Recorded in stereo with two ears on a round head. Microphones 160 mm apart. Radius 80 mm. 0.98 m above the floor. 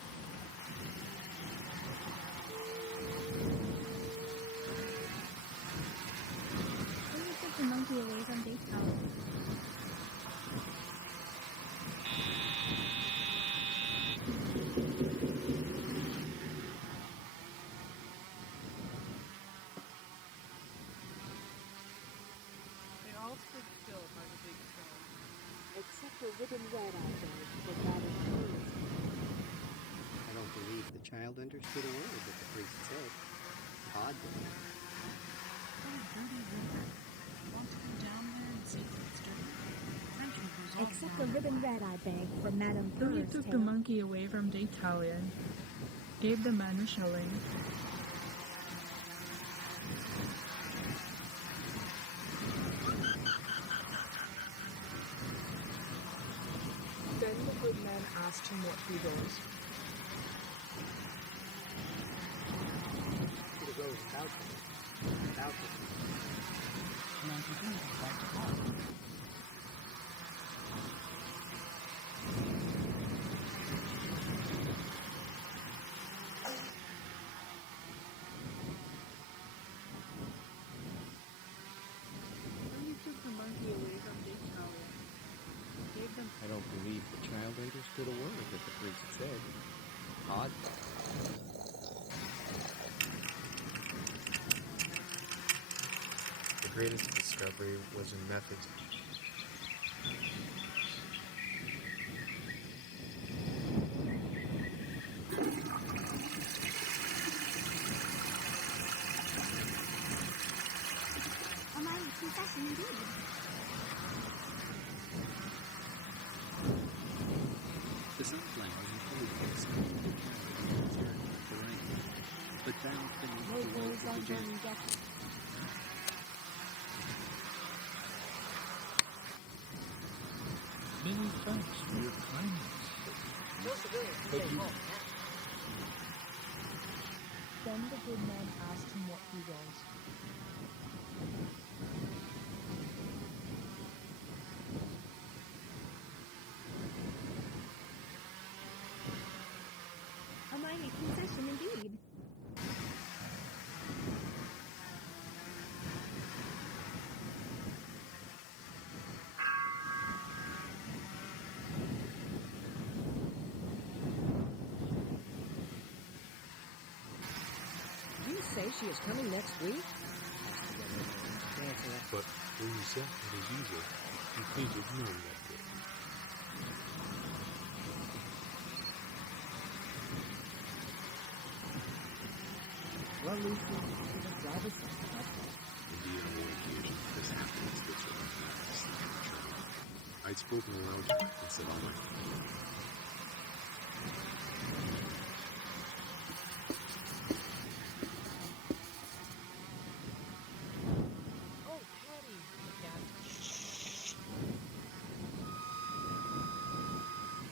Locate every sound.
2.5 s a flute: 30° right (ahead or behind)
7.1 s a woman speaking: 45° right (ahead or behind)
12.1 s a buzzer: 40° right (ahead or behind)
14.3 s knocking: 30° right (ahead or behind)
19.8 s a snare drum: 5° right (ahead or behind)
23.0 s a woman speaking: 5° left (ahead or behind)
25.7 s a woman speaking: 30° right (ahead or behind)
30.3 s a man speaking: 45° left (ahead or behind)
35.8 s a woman speaking: 65° right (ahead or behind)
40.8 s a woman speaking: 45° right (ahead or behind)
43.0 s a woman speaking: 70° right (ahead or behind)
52.8 s a scream: 40° left (ahead or behind)
57.2 s a woman speaking: 60° left (ahead or behind)
63.6 s a man speaking: 20° left (ahead or behind)
67.2 s a woman speaking: 10° right (ahead or behind)
76.5 s a snare drum: 20° left (ahead or behind)
82.7 s a woman speaking: 60° left (ahead or behind)
86.4 s a man speaking: 30° left (ahead or behind)
90.6 s boiling: 60° right (ahead or behind)
93.0 s typing on a keyboard: 80° right
96.6 s a man speaking: 85° right
98.8 s a bird: 75° left (ahead or behind)
105.3 s a toilet flushing: 55° right (ahead or behind)
111.7 s a woman speaking: 15° left (ahead or behind)
118.2 s a man speaking: 70° right (ahead or behind)
123.5 s a woman speaking: 30° right (ahead or behind)
124.9 s tape being pulled: 55° left (ahead or behind)
130.9 s a man speaking: 30° right (ahead or behind)
133.6 s a man speaking: 5° left (ahead or behind)
137.6 s a woman speaking: 20° right (ahead or behind)
150.5 s a woman speaking: 40° left (ahead or behind)
153.2 s an explosion: 65° right (ahead or behind)
159.4 s a bell: 25° right (ahead or behind)
168.2 s a man speaking: 30° left (ahead or behind)
172.1 s a man speaking: 35° right (ahead or behind)
178.8 s a camera shutter: 80° right
183.2 s a man speaking: 15° right (ahead or behind)
185.9 s a man speaking: 75° left (ahead or behind)
191.1 s an alarm: 35° left (ahead or behind)
196.3 s writing: 60° right (ahead or behind)
201.7 s a woman speaking: 5° left (ahead or behind)
203.2 s tearing paper: centre (ahead or behind)
205.4 s a violin: 75° right (ahead or behind)